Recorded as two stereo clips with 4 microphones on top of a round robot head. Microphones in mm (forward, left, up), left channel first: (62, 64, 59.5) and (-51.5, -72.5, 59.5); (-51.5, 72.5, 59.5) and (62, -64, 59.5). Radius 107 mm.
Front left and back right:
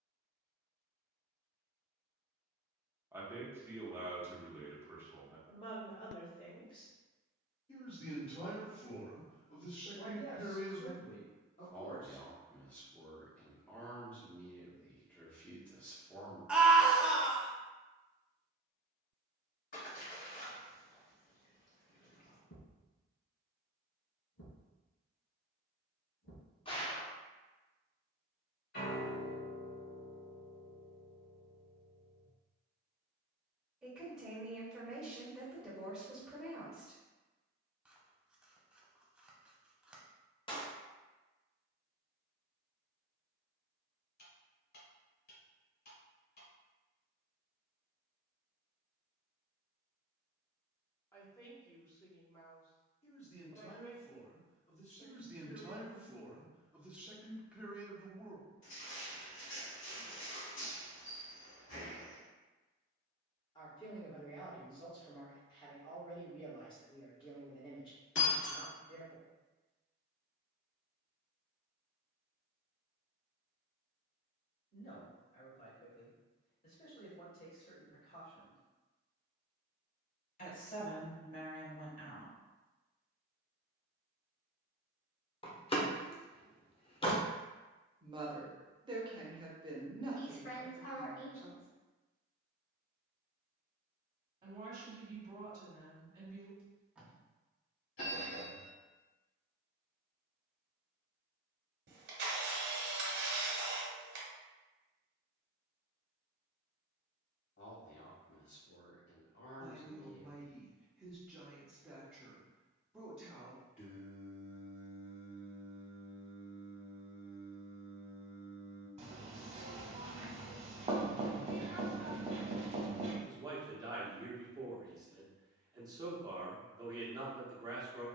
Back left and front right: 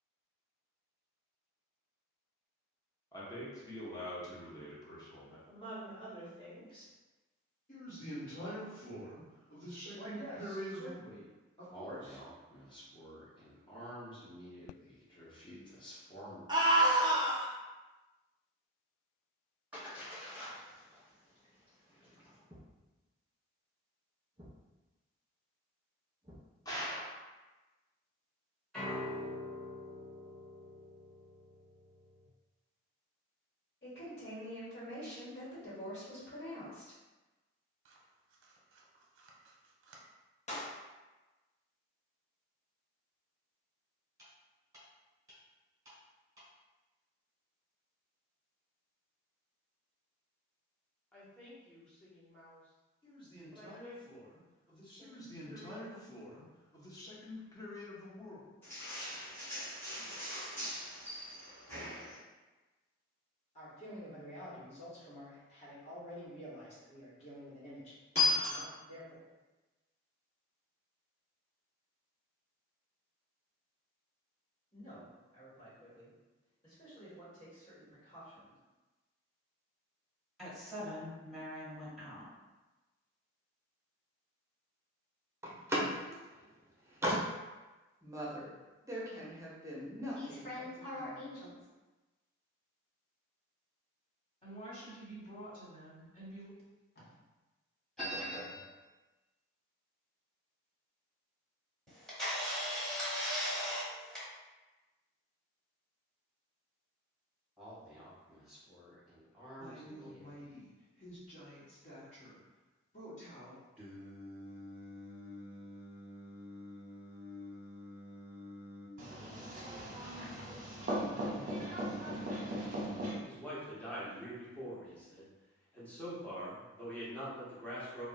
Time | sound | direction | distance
3.1 | a man speaking | 170° left | 0.9 m
5.5 | a woman speaking | 90° left | 1.2 m
7.7 | a man speaking | 105° left | 1.2 m
9.9 | a man speaking | 70° left | 1.3 m
11.7 | a man speaking | 120° left | 0.8 m
16.5 | a scream | 55° right | 0.8 m
19.7 | a splash | 30° left | 1.8 m
22.5 | a thud | 25° left | 1.7 m
26.6 | a gunshot | 80° left | 0.9 m
28.7 | a piano | 45° left | 1.7 m
33.8 | a woman speaking | 150° left | 1.2 m
37.9 | scissors | 45° right | 0.6 m
40.5 | a clap | 100° left | 0.8 m
44.2 | cutlery clinking | 20° left | 1.3 m
51.1 | a woman speaking | 60° left | 1.1 m
53.0 | a man speaking | 80° left | 1.4 m
55.0 | a man speaking | 160° left | 0.9 m
58.6 | crushing | 50° left | 1.9 m
63.5 | a man speaking | 100° left | 1.3 m
68.2 | breaking glass | 75° left | 1.5 m
74.7 | a man speaking | 70° left | 2.0 m
80.4 | a woman speaking | 40° left | 1.9 m
85.4 | a door slam | 15° left | 0.7 m
88.0 | a woman speaking | 105° right | 0.8 m
90.1 | a woman speaking | 85° left | 1.7 m
94.4 | a woman speaking | 175° left | 1.8 m
96.6 | tape being pulled | 145° left | 0.9 m
98.0 | a bell | 45° left | 1.9 m
101.9 | a camera shutter | 145° right | 1.0 m
107.6 | a man speaking | 40° left | 1.8 m
109.6 | a woman speaking | 150° left | 1.1 m
113.8 | singing | 30° left | 1.8 m
119.0 | knocking | 80° right | 0.8 m
123.2 | a man speaking | 160° right | 1.0 m